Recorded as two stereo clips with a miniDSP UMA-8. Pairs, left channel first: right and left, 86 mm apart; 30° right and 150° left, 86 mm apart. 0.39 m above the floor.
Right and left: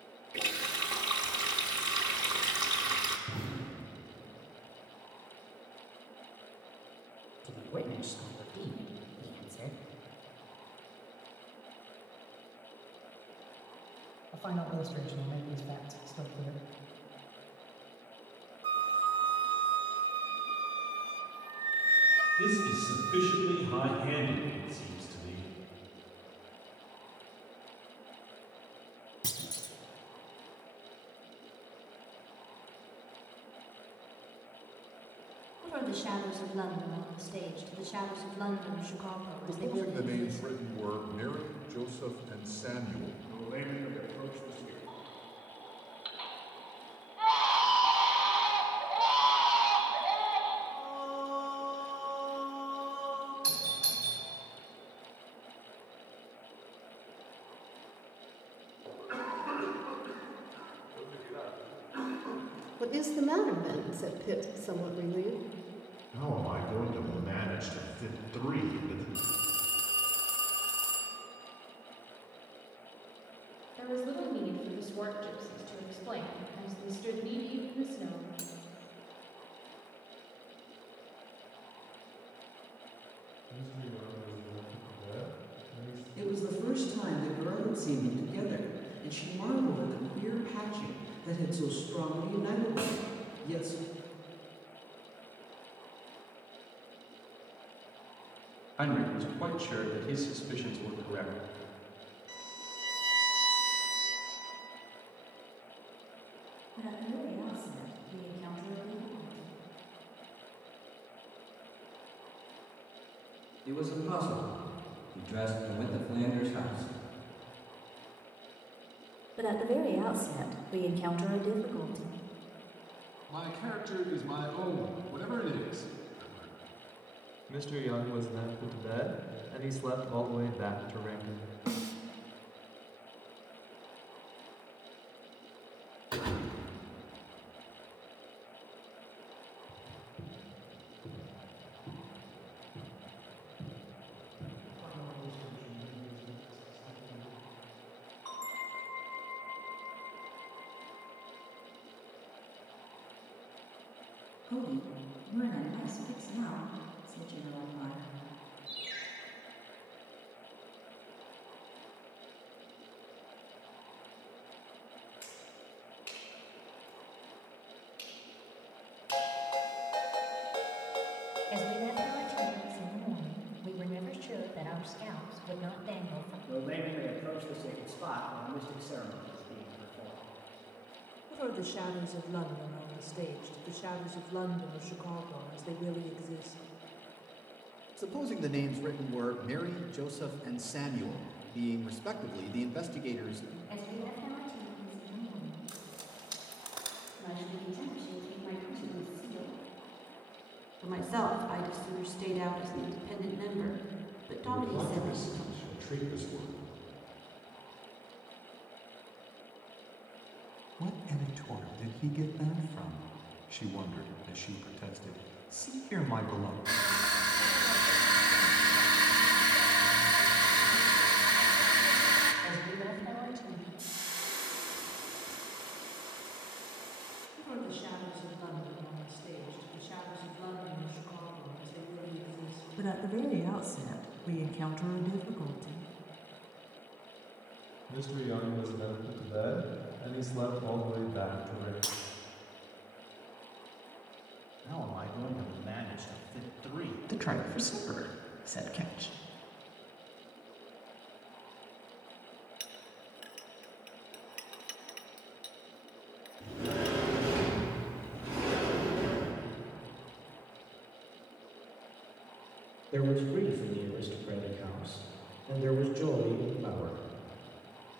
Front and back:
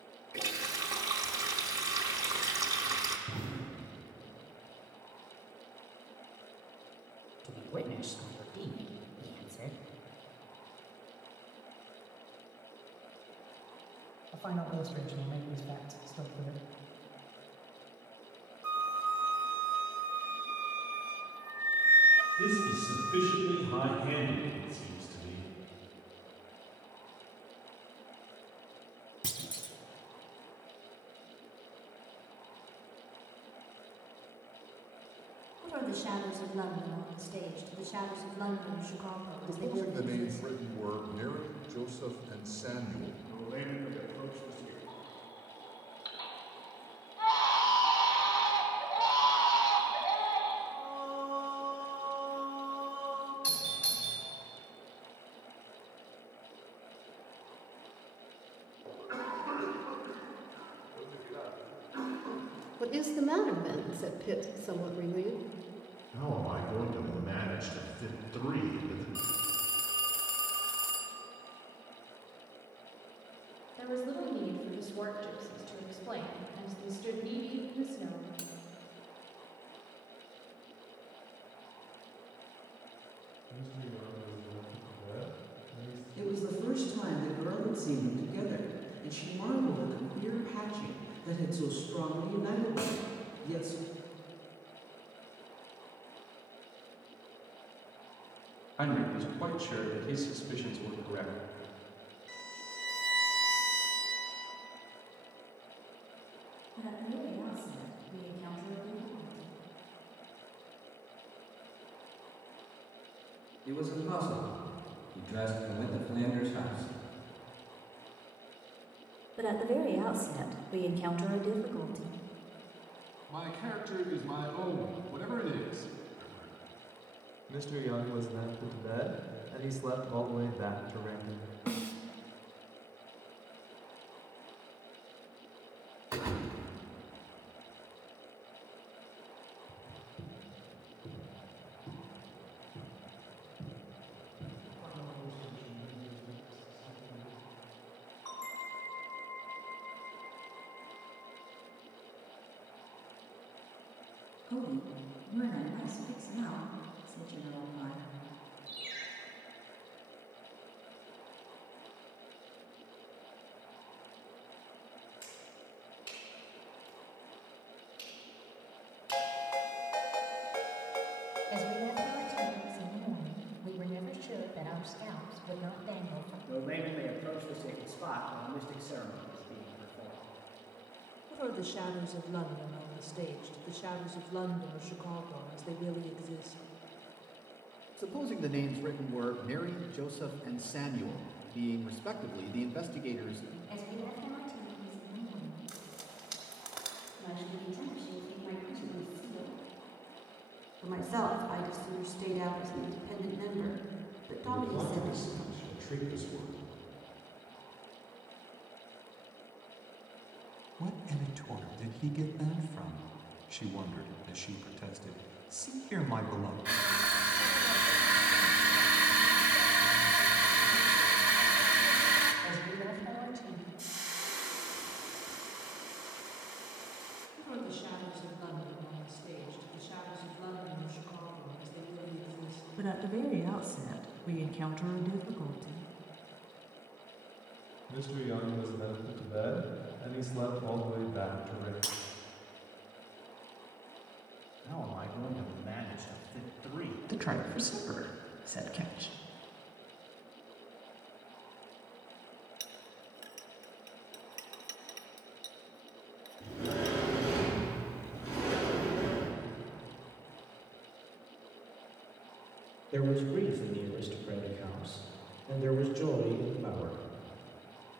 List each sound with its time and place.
0.3 s a running tap: 110° left, 1.1 m
3.3 s an explosion: 55° right, 2 m
7.4 s a woman speaking: 50° right, 1.6 m
14.3 s a man speaking: 55° right, 1.8 m
18.6 s a flute: 85° left, 0.5 m
22.4 s a man speaking: 5° right, 1.7 m
29.2 s a clunk: 55° right, 0.5 m
35.6 s a woman speaking: 150° left, 1.4 m
39.5 s a man speaking: 140° left, 1.0 m
43.3 s a man speaking: 15° left, 3 m
44.9 s a baby crying: 10° left, 1.5 m
50.7 s singing: 170° left, 1.2 m
53.4 s a doorbell: 35° left, 4 m
58.9 s a cough: 140° left, 1.5 m
62.8 s a woman speaking: 90° left, 0.9 m
66.1 s a man speaking: straight ahead, 3.5 m
69.2 s a phone ringing: 65° right, 1.1 m
73.8 s a woman speaking: 15° right, 2 m
78.4 s cutlery clinking: 40° right, 1.3 m
83.5 s a man speaking: 40° right, 3 m
86.2 s a woman speaking: 20° left, 4 m
92.8 s a snare drum: 25° left, 1.4 m
98.8 s a man speaking: 10° right, 2.5 m
102.3 s a violin: 55° left, 1.8 m
106.8 s a woman speaking: 15° left, 2.5 m
113.7 s a man speaking: 10° left, 4.5 m
119.4 s a woman speaking: 105° left, 1.2 m
123.3 s a man speaking: 80° left, 1.8 m
127.5 s a man speaking: 165° left, 1.1 m
131.7 s a snare drum: 40° left, 0.9 m
136.1 s a thud: 95° left, 1.2 m
139.7 s footsteps: 60° right, 1.9 m; by 144.5 s 5° left, 6 m
144.7 s a man speaking: 50° left, 2.5 m
148.2 s a bell: 55° right, 1.8 m
154.5 s a woman speaking: 50° right, 3 m
158.7 s a ringtone: 10° left, 4 m
165.2 s a finger snap: 20° right, 4 m
169.1 s a ringtone: 75° right, 1.2 m
171.5 s a woman speaking: 115° left, 1.6 m
176.5 s a man speaking: 20° left, 3.5 m
181.3 s a woman speaking: 60° right, 1.0 m
188.0 s a man speaking: straight ahead, 0.8 m
193.7 s a woman speaking: 20° right, 3 m
195.7 s frying: 70° left, 1.3 m
197.2 s a woman speaking: 15° right, 2.0 m
200.8 s a woman speaking: 140° left, 1.6 m
204.4 s a man speaking: 15° right, 4.5 m
210.8 s a man speaking: 135° right, 1.0 m
216.7 s crushing: 80° left, 1.0 m
222.4 s a woman speaking: 95° left, 1.6 m
223.8 s frying: 70° left, 1.3 m
227.4 s a woman speaking: 20° right, 3 m
232.8 s a woman speaking: 135° right, 0.9 m
237.9 s a man speaking: 55° right, 2 m
241.8 s breaking glass: 55° right, 2.5 m
244.6 s a man speaking: 30° left, 2 m
247.1 s a woman speaking: 155° right, 0.9 m
252.6 s a clink: 160° left, 0.5 m
256.4 s a sliding door: 25° left, 4 m
262.9 s a man speaking: 65° left, 1.4 m